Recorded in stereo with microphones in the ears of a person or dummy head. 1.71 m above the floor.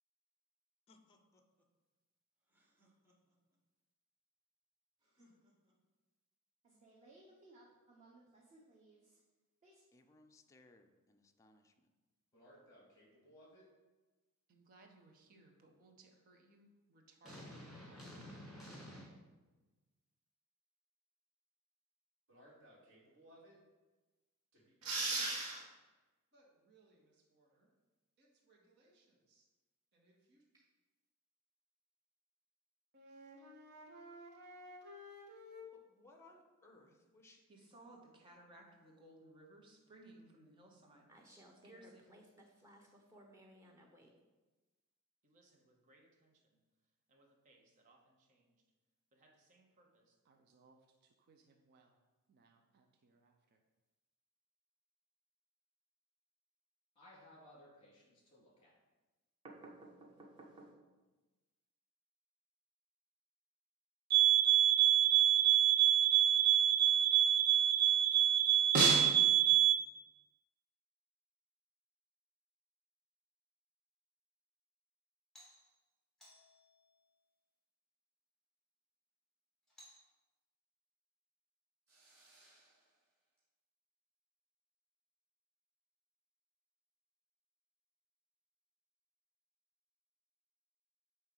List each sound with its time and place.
0.9 s laughter: 35° left (ahead or behind), 0.7 m; by 5.8 s 30° right (ahead or behind), 3 m
6.6 s a woman speaking: 40° right (ahead or behind), 0.9 m
9.9 s a man speaking: 15° left (ahead or behind), 0.6 m
12.3 s a man speaking: 20° left (ahead or behind), 2.5 m
14.5 s a woman speaking: 50° right (ahead or behind), 1.2 m
17.2 s an explosion: centre (ahead or behind), 1.3 m
22.3 s a man speaking: 70° right (ahead or behind), 3 m
24.8 s a drill: 80° right, 2.0 m
26.3 s a woman speaking: 60° right (ahead or behind), 1.9 m
30.5 s a finger snap: 20° right (ahead or behind), 1.6 m
32.9 s a flute: 60° right (ahead or behind), 1.3 m
35.7 s a woman speaking: 15° left (ahead or behind), 1.2 m
37.5 s a woman speaking: 30° right (ahead or behind), 1.5 m
41.1 s a woman speaking: 20° right (ahead or behind), 0.7 m
45.2 s a man speaking: 45° right (ahead or behind), 1.4 m
50.2 s a woman speaking: 55° right (ahead or behind), 0.6 m
57.0 s a man speaking: 30° left (ahead or behind), 3.5 m
59.5 s knocking: 30° right (ahead or behind), 0.8 m
64.1 s a fire alarm: 50° right (ahead or behind), 0.6 m
68.8 s a snare drum: 50° right (ahead or behind), 1.5 m
75.3 s a doorbell: centre (ahead or behind), 2.5 m
81.9 s a hiss: 15° right (ahead or behind), 2 m